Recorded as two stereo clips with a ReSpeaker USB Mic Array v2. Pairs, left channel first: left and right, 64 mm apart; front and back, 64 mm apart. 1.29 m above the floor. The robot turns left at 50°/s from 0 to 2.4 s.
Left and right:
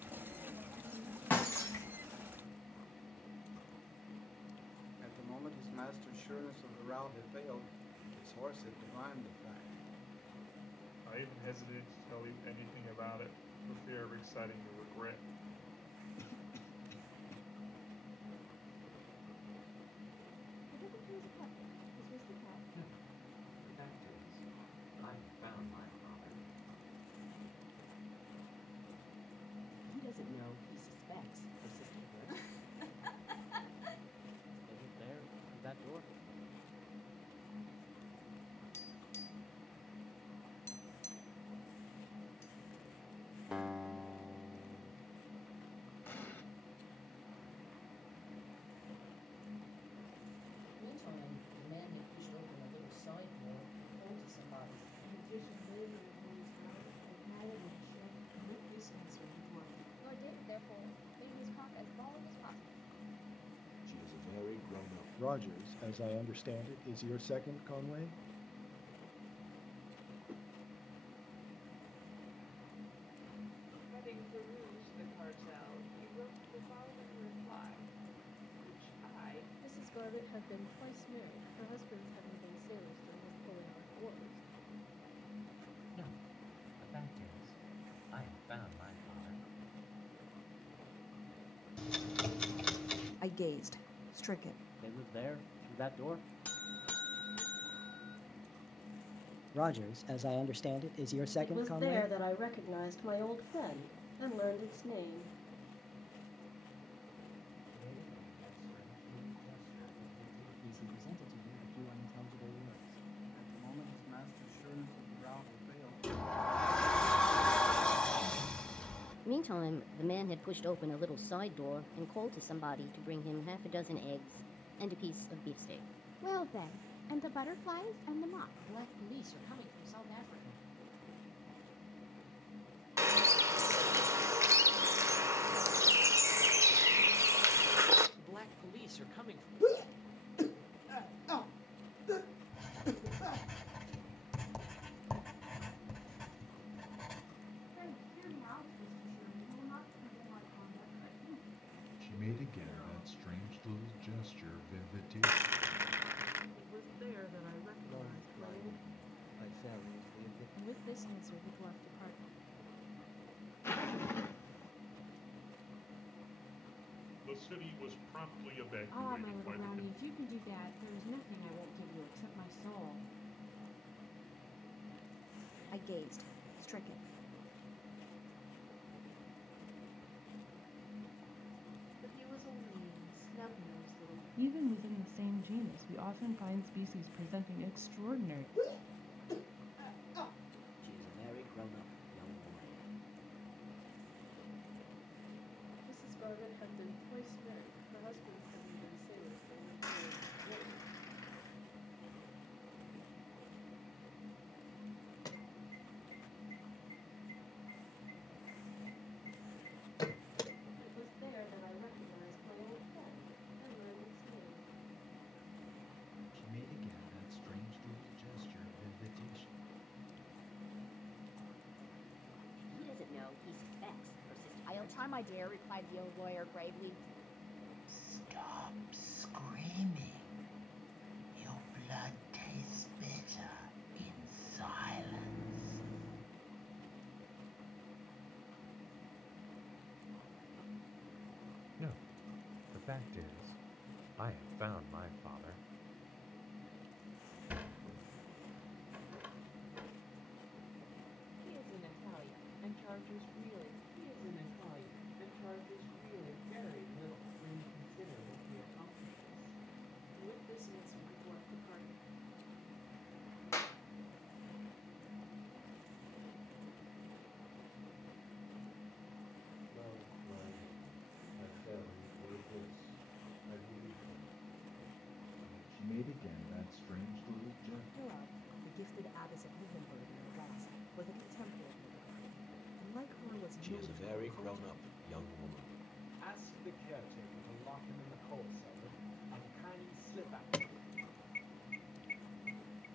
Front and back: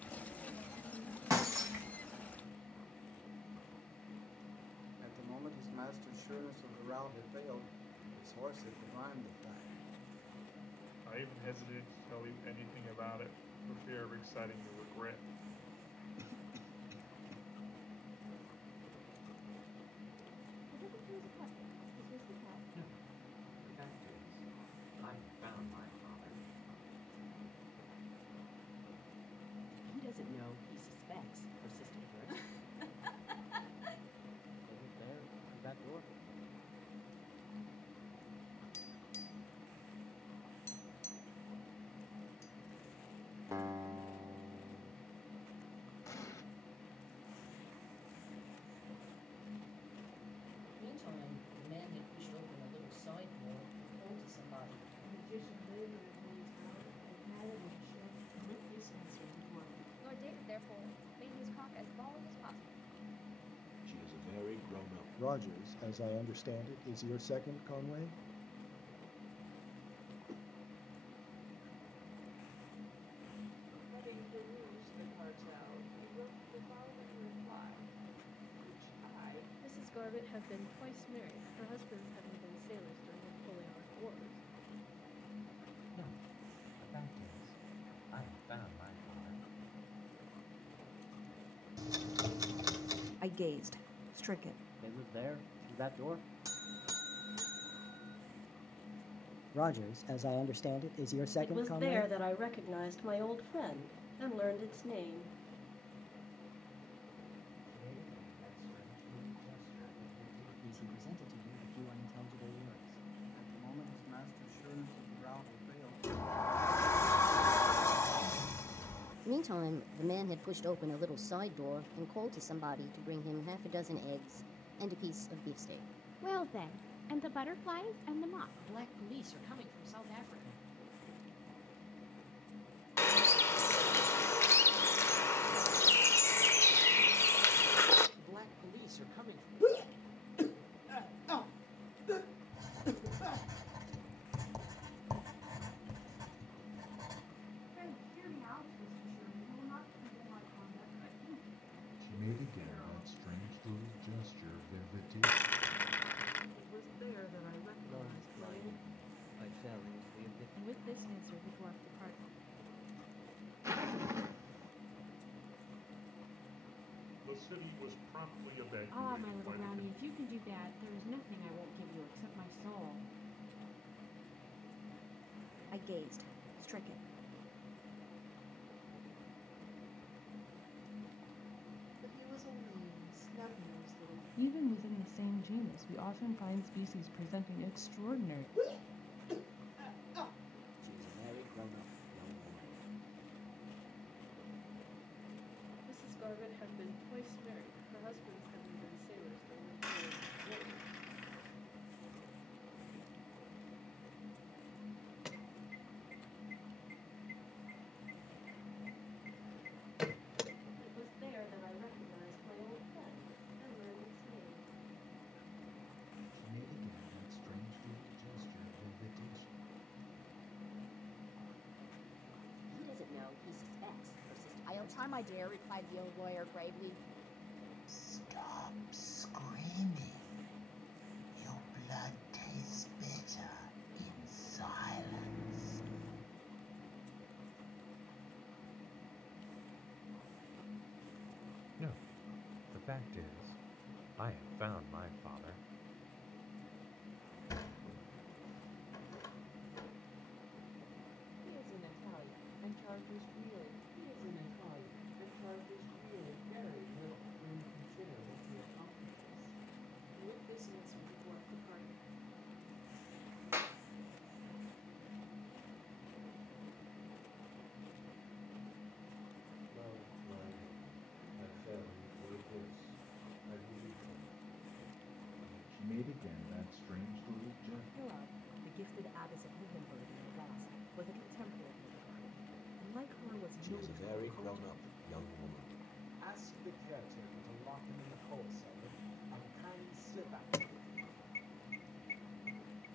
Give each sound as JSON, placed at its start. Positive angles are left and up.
{"t": 1.3, "sound": "breaking glass", "azimuth_deg": 155, "distance_m": 5.0}
{"t": 5.0, "sound": "a man speaking", "azimuth_deg": 165, "distance_m": 2.0}
{"t": 11.1, "sound": "a man speaking", "azimuth_deg": 60, "distance_m": 2.5}
{"t": 16.2, "sound": "a cough", "azimuth_deg": 140, "distance_m": 1.7}
{"t": 20.7, "sound": "a woman speaking", "azimuth_deg": 130, "distance_m": 1.0}
{"t": 22.7, "sound": "a man speaking", "azimuth_deg": 115, "distance_m": 8.0}
{"t": 29.7, "sound": "a woman speaking", "azimuth_deg": 75, "distance_m": 1.8}
{"t": 32.3, "sound": "a giggle", "azimuth_deg": 50, "distance_m": 1.7}
{"t": 34.7, "sound": "a man speaking", "azimuth_deg": -10, "distance_m": 0.9}
{"t": 38.7, "sound": "tapping", "azimuth_deg": 45, "distance_m": 1.4}
{"t": 43.5, "sound": "a guitar", "azimuth_deg": -165, "distance_m": 0.8}
{"t": 46.0, "sound": "an explosion", "azimuth_deg": 35, "distance_m": 1.7}
{"t": 50.8, "sound": "a woman speaking", "azimuth_deg": 80, "distance_m": 6.5}
{"t": 55.0, "sound": "a woman speaking", "azimuth_deg": 105, "distance_m": 6.5}
{"t": 58.4, "sound": "a woman speaking", "azimuth_deg": 60, "distance_m": 3.0}
{"t": 60.0, "sound": "a woman speaking", "azimuth_deg": 85, "distance_m": 1.4}
{"t": 63.9, "sound": "a man speaking", "azimuth_deg": 110, "distance_m": 2.0}
{"t": 65.2, "sound": "a man speaking", "azimuth_deg": 20, "distance_m": 0.7}
{"t": 70.3, "sound": "a whoosh", "azimuth_deg": -160, "distance_m": 1.3}
{"t": 73.9, "sound": "a woman speaking", "azimuth_deg": 155, "distance_m": 4.0}
{"t": 79.6, "sound": "a woman speaking", "azimuth_deg": 75, "distance_m": 1.0}
{"t": 86.0, "sound": "a man speaking", "azimuth_deg": 5, "distance_m": 1.4}
{"t": 91.8, "sound": "ticking", "azimuth_deg": 170, "distance_m": 3.0}
{"t": 93.2, "sound": "a woman speaking", "azimuth_deg": 130, "distance_m": 0.7}
{"t": 94.8, "sound": "a man speaking", "azimuth_deg": 145, "distance_m": 1.2}
{"t": 96.5, "sound": "a buzzer", "azimuth_deg": 155, "distance_m": 2.5}
{"t": 99.5, "sound": "a man speaking", "azimuth_deg": 5, "distance_m": 0.6}
{"t": 101.4, "sound": "a woman speaking", "azimuth_deg": 75, "distance_m": 2.5}
{"t": 107.7, "sound": "a man speaking", "azimuth_deg": 115, "distance_m": 5.5}
{"t": 110.6, "sound": "a man speaking", "azimuth_deg": 85, "distance_m": 1.8}
{"t": 113.3, "sound": "a man speaking", "azimuth_deg": 45, "distance_m": 2.0}
{"t": 116.0, "sound": "a sliding door", "azimuth_deg": 20, "distance_m": 1.3}
{"t": 119.2, "sound": "a woman speaking", "azimuth_deg": 155, "distance_m": 0.5}
{"t": 126.2, "sound": "a woman speaking", "azimuth_deg": 70, "distance_m": 0.5}
{"t": 128.6, "sound": "a man speaking", "azimuth_deg": 95, "distance_m": 2.0}
{"t": 133.0, "sound": "a bird", "azimuth_deg": -45, "distance_m": 0.6}
{"t": 138.2, "sound": "a man speaking", "azimuth_deg": 180, "distance_m": 1.1}
{"t": 139.6, "sound": "a shout", "azimuth_deg": 50, "distance_m": 1.4}
{"t": 142.5, "sound": "writing", "azimuth_deg": 170, "distance_m": 3.5}
{"t": 147.7, "sound": "a woman speaking", "azimuth_deg": 80, "distance_m": 9.5}
{"t": 152.0, "sound": "a man speaking", "azimuth_deg": -175, "distance_m": 3.5}
{"t": 155.2, "sound": "a rattle", "azimuth_deg": -50, "distance_m": 0.6}
{"t": 156.6, "sound": "a woman speaking", "azimuth_deg": -30, "distance_m": 1.4}
{"t": 157.9, "sound": "a man speaking", "azimuth_deg": 110, "distance_m": 1.3}
{"t": 160.6, "sound": "a woman speaking", "azimuth_deg": 115, "distance_m": 0.6}
{"t": 163.6, "sound": "a zipper", "azimuth_deg": 140, "distance_m": 1.3}
{"t": 167.2, "sound": "a man speaking", "azimuth_deg": 170, "distance_m": 1.7}
{"t": 168.9, "sound": "a woman speaking", "azimuth_deg": 125, "distance_m": 1.6}
{"t": 175.7, "sound": "a woman speaking", "azimuth_deg": 135, "distance_m": 1.1}
{"t": 182.0, "sound": "a woman speaking", "azimuth_deg": 155, "distance_m": 3.5}
{"t": 184.4, "sound": "a woman speaking", "azimuth_deg": -35, "distance_m": 1.0}
{"t": 188.6, "sound": "a shout", "azimuth_deg": 100, "distance_m": 5.5}
{"t": 190.8, "sound": "a man speaking", "azimuth_deg": 155, "distance_m": 2.0}
{"t": 195.9, "sound": "a woman speaking", "azimuth_deg": 105, "distance_m": 2.5}
{"t": 199.8, "sound": "a rattle", "azimuth_deg": 100, "distance_m": 8.0}
{"t": 205.2, "sound": "an alarm", "azimuth_deg": 100, "distance_m": 1.6}
{"t": 210.8, "sound": "a woman speaking", "azimuth_deg": 95, "distance_m": 8.5}
{"t": 216.3, "sound": "a man speaking", "azimuth_deg": 175, "distance_m": 3.0}
{"t": 222.6, "sound": "a woman speaking", "azimuth_deg": 160, "distance_m": 1.7}
{"t": 224.7, "sound": "a woman speaking", "azimuth_deg": 40, "distance_m": 0.7}
{"t": 227.9, "sound": "whispering", "azimuth_deg": -25, "distance_m": 1.3}
{"t": 234.8, "sound": "a microwave", "azimuth_deg": 75, "distance_m": 2.0}
{"t": 241.8, "sound": "a man speaking", "azimuth_deg": -135, "distance_m": 0.6}
{"t": 247.5, "sound": "a sliding door", "azimuth_deg": -25, "distance_m": 1.3}
{"t": 251.4, "sound": "a woman speaking", "azimuth_deg": 30, "distance_m": 1.5}
{"t": 254.0, "sound": "a woman speaking", "azimuth_deg": 150, "distance_m": 3.5}
{"t": 260.2, "sound": "a woman speaking", "azimuth_deg": 140, "distance_m": 5.0}
{"t": 263.5, "sound": "a clap", "azimuth_deg": 130, "distance_m": 2.0}
{"t": 269.7, "sound": "a man speaking", "azimuth_deg": 130, "distance_m": 6.0}
{"t": 275.7, "sound": "a man speaking", "azimuth_deg": 120, "distance_m": 1.7}
{"t": 277.9, "sound": "a woman speaking", "azimuth_deg": 120, "distance_m": 1.5}
{"t": 283.6, "sound": "a man speaking", "azimuth_deg": 10, "distance_m": 1.3}
{"t": 286.2, "sound": "a man speaking", "azimuth_deg": 150, "distance_m": 3.5}
{"t": 290.5, "sound": "an alarm", "azimuth_deg": 25, "distance_m": 0.5}